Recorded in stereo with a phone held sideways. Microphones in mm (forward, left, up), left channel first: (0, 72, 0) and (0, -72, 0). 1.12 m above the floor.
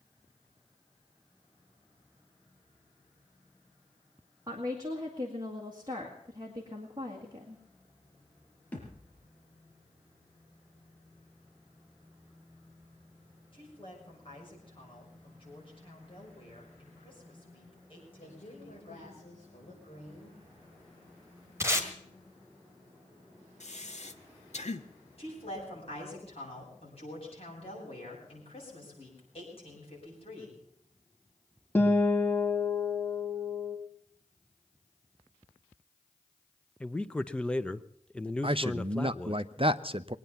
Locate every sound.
4.5 s a woman speaking: 30° right (ahead or behind), 2 m
8.7 s a thud: 10° left (ahead or behind), 4.5 m
13.5 s a woman speaking: 40° left (ahead or behind), 6.5 m
18.1 s a woman speaking: 50° left (ahead or behind), 4.5 m
21.6 s tape being pulled: 20° right (ahead or behind), 1.9 m
23.6 s breathing: 55° left (ahead or behind), 0.9 m
25.2 s a woman speaking: 45° left (ahead or behind), 7.5 m
31.8 s a guitar: 15° left (ahead or behind), 1.9 m
36.8 s a man speaking: 10° left (ahead or behind), 0.6 m
38.4 s a man speaking: 40° right (ahead or behind), 0.6 m